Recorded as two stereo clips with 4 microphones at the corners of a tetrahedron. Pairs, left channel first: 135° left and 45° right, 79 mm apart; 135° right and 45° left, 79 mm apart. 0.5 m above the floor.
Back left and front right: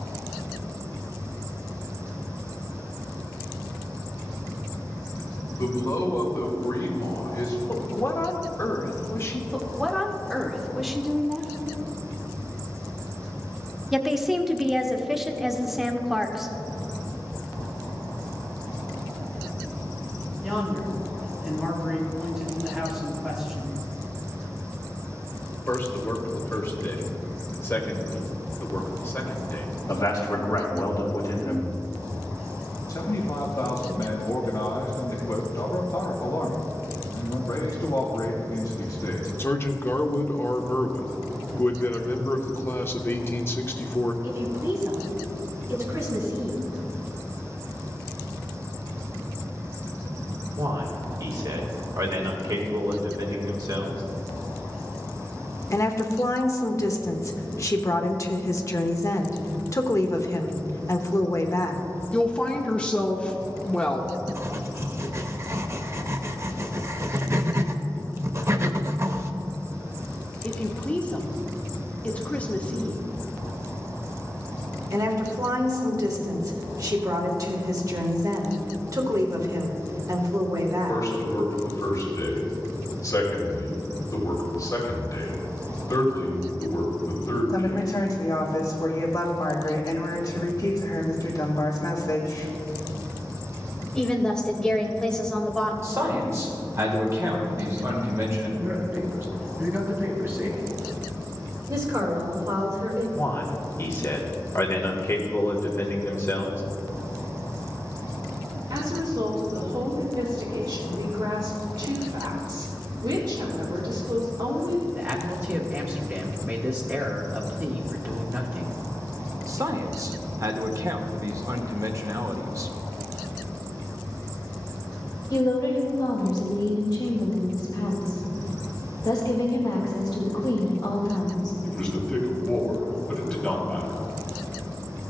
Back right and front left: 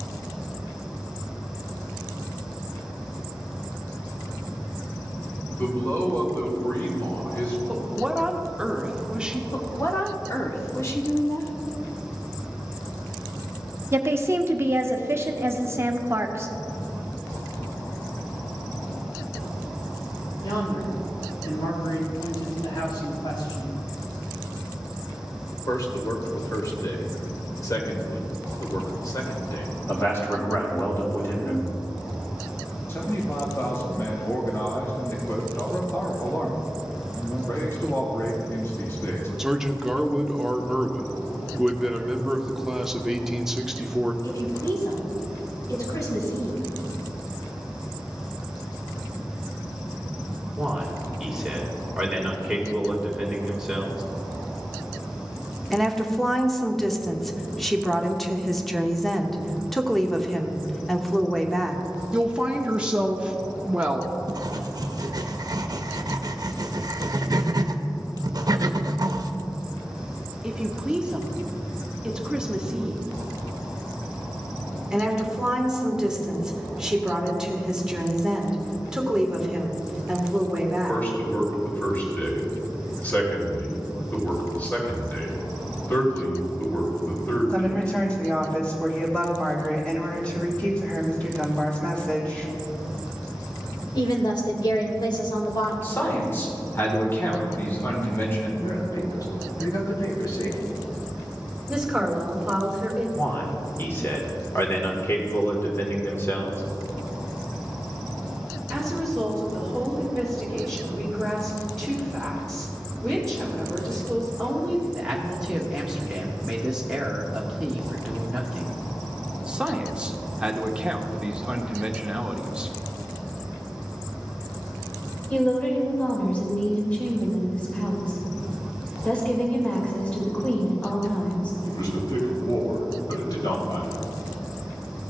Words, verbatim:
Wh what on earth was she Wh what on earth was she doing that? Yet they seem to be as efficient as the Sam Clarks. Yonder, and Marguerite pointed to the house in question. First, the work of the first day. Second, the work of the second day. A vast regret welded within them. seventy-five thousand men organized and equipped are a powerful army, and when ready to operate in these states. Sergeant Garwood R. Irwin, who had been a member of the class of eighteen sixty-four. If you please, it's Christmas Eve. Why, he said, are they not capable of defending themselves? And after flying some distance, she brought him to his journey's end, took leave of him, and flew away back. You'll find yourself, well, if you please, it's Christmas Eve. And after flying some distance, she brought him to his journey's end, took leave of him, and flew away back. First, the work of the first day. Secondly, the work of the second day. Thirdly, the work of the third. Clement returned to the office where he had left Margaret in order to repeat to her Mister Dunbar's message. Even thus did Gary place us on the box. Science had to account for these unconventional... Here are the papers. Read out the papers, see? Miss Carlyle followed her in. Why, he said, are they not capable of defending themselves? As a result of the whole investigation, we grasped two facts, which, however, disclose only the Admiralty of Amsterdam made this error a plea for doing nothing. Science had to account for these unconventionalities. He loaded his father as a leading chamberlain in his palace, thus giving him access to the Queen at all times. It was the thick of war, but it did not matter.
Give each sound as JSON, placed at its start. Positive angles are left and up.
{"t": 5.6, "sound": "a man speaking", "azimuth_deg": 165, "distance_m": 1.8}
{"t": 7.7, "sound": "a woman speaking", "azimuth_deg": 120, "distance_m": 0.9}
{"t": 9.5, "sound": "a woman speaking", "azimuth_deg": -130, "distance_m": 1.1}
{"t": 13.9, "sound": "a woman speaking", "azimuth_deg": 40, "distance_m": 0.8}
{"t": 20.4, "sound": "a man speaking", "azimuth_deg": -125, "distance_m": 3.0}
{"t": 25.7, "sound": "a man speaking", "azimuth_deg": -170, "distance_m": 1.5}
{"t": 29.9, "sound": "a man speaking", "azimuth_deg": 170, "distance_m": 2.5}
{"t": 32.9, "sound": "a man speaking", "azimuth_deg": 170, "distance_m": 2.0}
{"t": 39.4, "sound": "a man speaking", "azimuth_deg": 125, "distance_m": 0.8}
{"t": 44.2, "sound": "a woman speaking", "azimuth_deg": -90, "distance_m": 3.0}
{"t": 50.6, "sound": "a man speaking", "azimuth_deg": -35, "distance_m": 2.0}
{"t": 55.7, "sound": "a woman speaking", "azimuth_deg": 140, "distance_m": 0.9}
{"t": 62.1, "sound": "a woman speaking", "azimuth_deg": 95, "distance_m": 0.7}
{"t": 64.3, "sound": "writing", "azimuth_deg": 10, "distance_m": 0.5}
{"t": 70.4, "sound": "a woman speaking", "azimuth_deg": 105, "distance_m": 0.9}
{"t": 74.9, "sound": "a woman speaking", "azimuth_deg": -35, "distance_m": 1.7}
{"t": 80.9, "sound": "a man speaking", "azimuth_deg": 160, "distance_m": 2.5}
{"t": 87.5, "sound": "a woman speaking", "azimuth_deg": 150, "distance_m": 2.5}
{"t": 94.0, "sound": "a woman speaking", "azimuth_deg": -145, "distance_m": 1.7}
{"t": 95.8, "sound": "a man speaking", "azimuth_deg": -80, "distance_m": 1.8}
{"t": 98.6, "sound": "a man speaking", "azimuth_deg": -100, "distance_m": 3.0}
{"t": 101.7, "sound": "a woman speaking", "azimuth_deg": -30, "distance_m": 2.0}
{"t": 103.2, "sound": "a man speaking", "azimuth_deg": 175, "distance_m": 1.8}
{"t": 108.7, "sound": "a woman speaking", "azimuth_deg": -50, "distance_m": 3.5}
{"t": 115.0, "sound": "a man speaking", "azimuth_deg": -30, "distance_m": 1.0}
{"t": 119.5, "sound": "a man speaking", "azimuth_deg": -30, "distance_m": 0.9}
{"t": 125.3, "sound": "a woman speaking", "azimuth_deg": 155, "distance_m": 1.9}
{"t": 131.6, "sound": "a man speaking", "azimuth_deg": -145, "distance_m": 3.5}